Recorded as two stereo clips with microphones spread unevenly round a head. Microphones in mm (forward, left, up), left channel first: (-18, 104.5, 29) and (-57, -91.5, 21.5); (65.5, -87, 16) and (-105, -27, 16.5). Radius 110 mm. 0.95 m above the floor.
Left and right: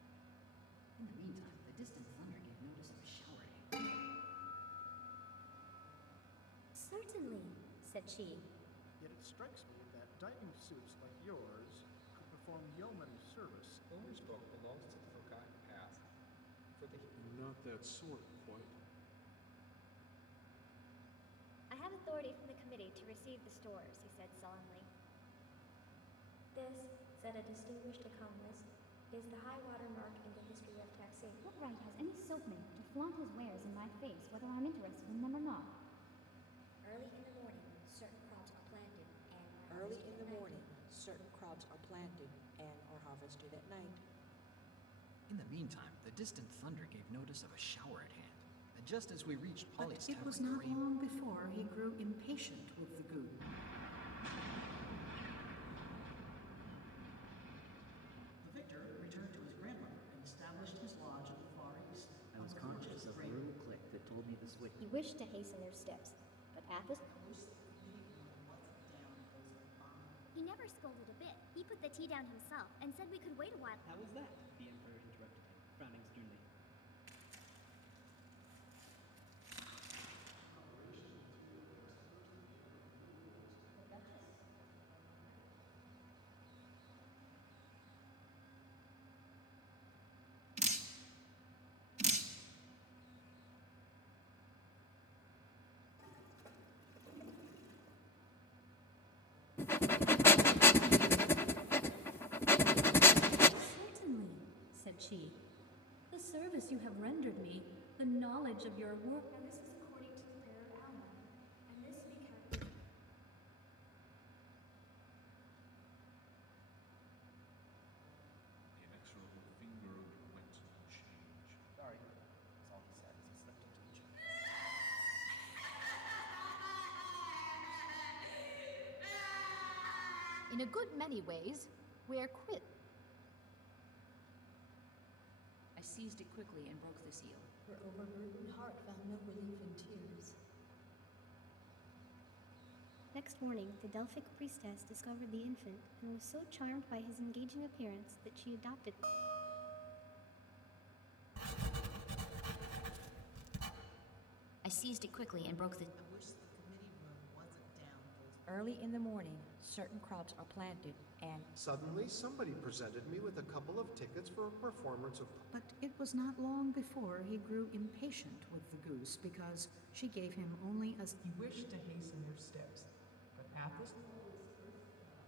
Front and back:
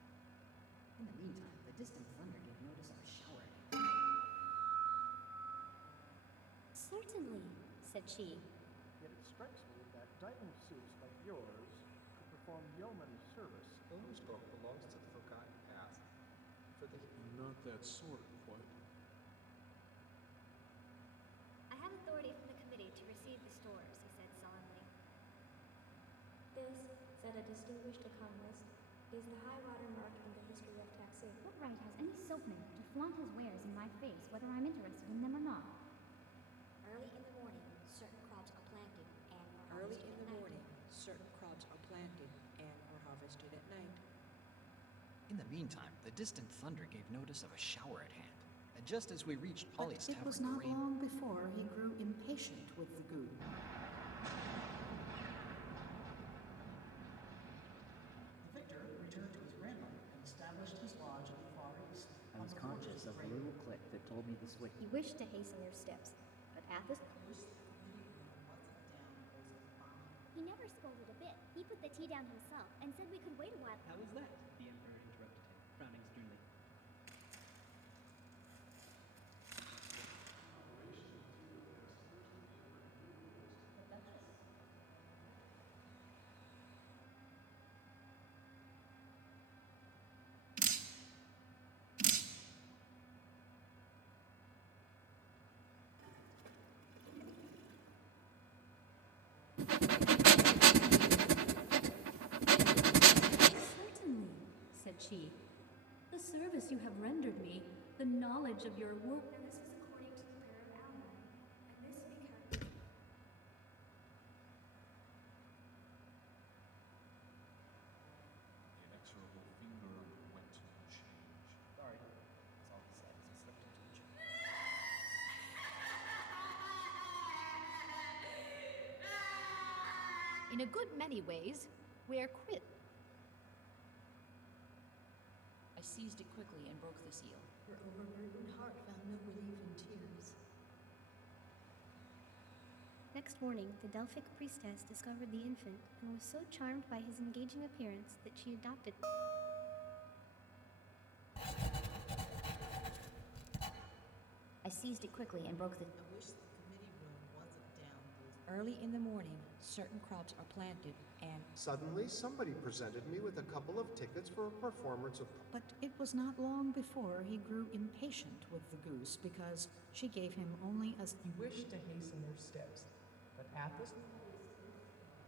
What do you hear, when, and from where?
1.0 s a man speaking: 125° right, 2.5 m
3.7 s a guitar: 155° right, 8 m
6.8 s a woman speaking: 140° right, 2 m
9.0 s a man speaking: 65° left, 0.9 m
13.9 s a man speaking: 130° right, 4 m
17.2 s a man speaking: 140° right, 1.9 m
21.7 s a woman speaking: 165° left, 1.5 m
26.6 s a woman speaking: 135° right, 3.5 m
31.4 s a woman speaking: 160° right, 1.7 m
36.8 s a woman speaking: 140° right, 3.5 m
39.7 s a woman speaking: 175° right, 2.0 m
45.3 s a man speaking: 110° right, 1.0 m
49.8 s a woman speaking: 130° right, 2.5 m
53.4 s an explosion: 125° right, 3 m
58.4 s a man speaking: 125° right, 8 m
62.3 s a man speaking: 95° right, 1.5 m
64.8 s a woman speaking: 160° right, 2.5 m
67.1 s a woman speaking: 135° right, 8 m
70.3 s a woman speaking: 100° left, 0.7 m
73.9 s a man speaking: 155° right, 2.0 m
77.1 s tearing paper: 125° right, 6.5 m
80.4 s a man speaking: 115° right, 9 m
83.8 s a woman speaking: 145° right, 6.5 m
90.6 s dripping: 155° right, 2.0 m
96.0 s a toilet flushing: 175° right, 3 m
99.6 s breathing: 160° left, 0.8 m
103.6 s a woman speaking: 65° right, 1.6 m
109.3 s a woman speaking: 160° right, 7.5 m
112.5 s a thud: 55° right, 0.9 m
118.8 s a man speaking: 130° right, 4 m
121.8 s a man speaking: 150° right, 4.5 m
124.1 s crying: 100° right, 8.5 m
130.5 s a woman speaking: 165° right, 0.6 m
135.8 s a woman speaking: 140° right, 1.9 m
137.7 s a woman speaking: 175° right, 3.5 m
143.1 s a woman speaking: 155° right, 1.0 m
149.0 s a guitar: 125° right, 3.5 m
151.4 s writing: 80° right, 2 m
154.6 s a woman speaking: 60° left, 0.8 m
156.0 s a woman speaking: 80° right, 3.5 m
158.5 s a woman speaking: straight behind, 1.0 m
161.6 s a man speaking: 90° right, 2 m
165.5 s a woman speaking: 145° right, 1.3 m
171.2 s a woman speaking: 85° right, 3.5 m
174.0 s a woman speaking: 165° right, 9.5 m